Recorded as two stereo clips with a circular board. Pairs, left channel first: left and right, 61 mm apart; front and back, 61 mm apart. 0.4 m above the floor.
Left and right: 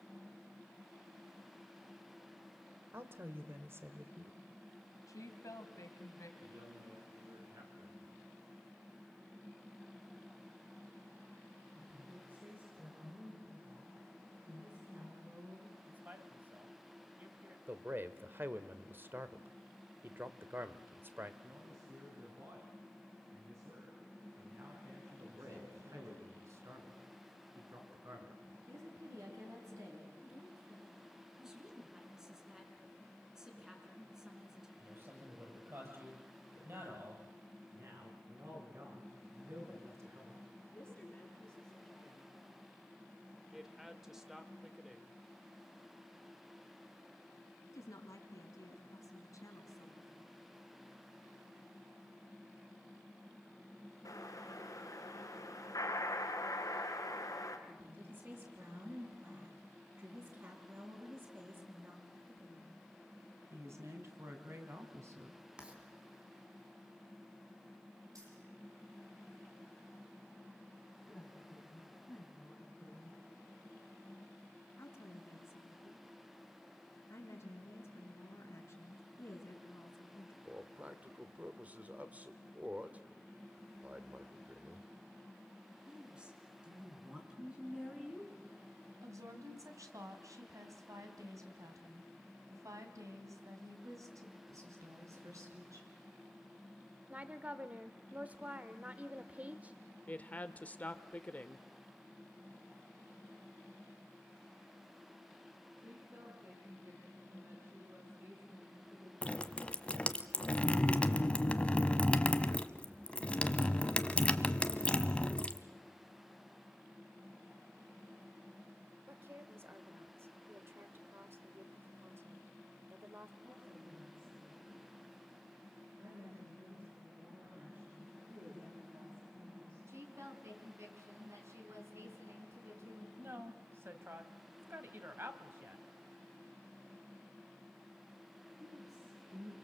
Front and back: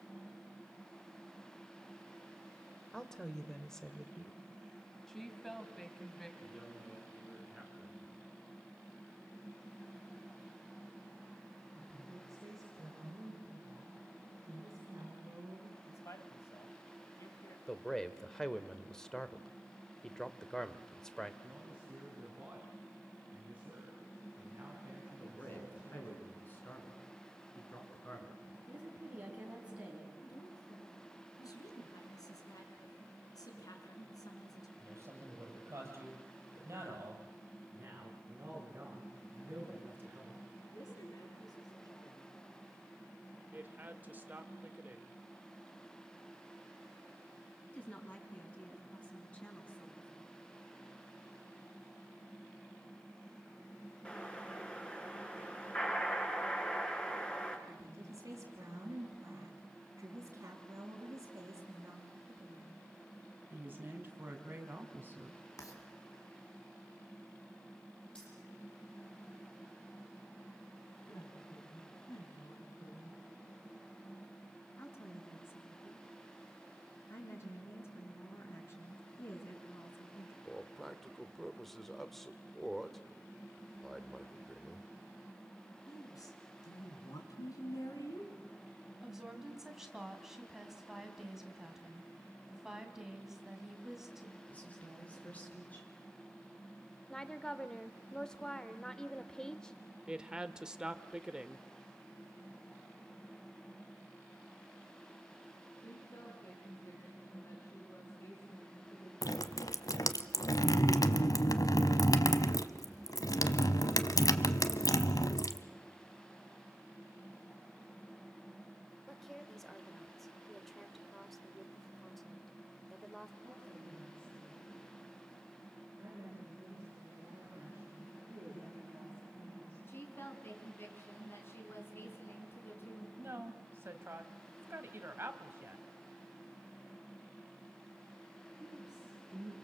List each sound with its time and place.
2.9 s a woman speaking: 75° right, 1.6 m
5.1 s a woman speaking: 85° left, 3 m
6.4 s a man speaking: 90° right, 5.5 m
11.8 s a woman speaking: 140° right, 6 m
15.8 s a man speaking: 35° right, 1.9 m
17.7 s a man speaking: 75° right, 1.2 m
21.4 s a man speaking: 115° right, 4.5 m
25.2 s a man speaking: 55° right, 4.5 m
28.7 s a woman speaking: 110° right, 3.5 m
30.2 s a woman speaking: 10° right, 4.5 m
34.8 s a man speaking: 135° right, 10 m
37.7 s a man speaking: 125° right, 6 m
40.7 s a woman speaking: 10° left, 7.5 m
43.5 s a woman speaking: 165° right, 1.3 m
47.7 s a woman speaking: 70° left, 4.5 m
54.0 s an explosion: 75° left, 3 m
57.7 s a woman speaking: 140° right, 5 m
63.5 s a woman speaking: 125° right, 3.5 m
65.6 s writing: 15° right, 4 m
68.2 s keys jangling: 75° right, 8 m
71.1 s a woman speaking: 20° left, 3.5 m
74.8 s a woman speaking: 50° left, 5 m
80.5 s a man speaking: 80° right, 1.4 m
85.9 s a woman speaking: 15° right, 4.5 m
89.0 s a woman speaking: 95° right, 3 m
94.5 s a woman speaking: 65° right, 6 m
97.1 s a woman speaking: 65° right, 0.9 m
100.1 s a woman speaking: 120° left, 0.9 m
105.8 s a woman speaking: 40° right, 4 m
109.2 s dripping: 20° left, 1.0 m
119.1 s a woman speaking: 85° right, 1.4 m
123.4 s a woman speaking: 125° right, 10 m
129.9 s a woman speaking: 50° right, 3.5 m
133.2 s a woman speaking: 130° right, 2 m
138.6 s a woman speaking: 100° right, 5.5 m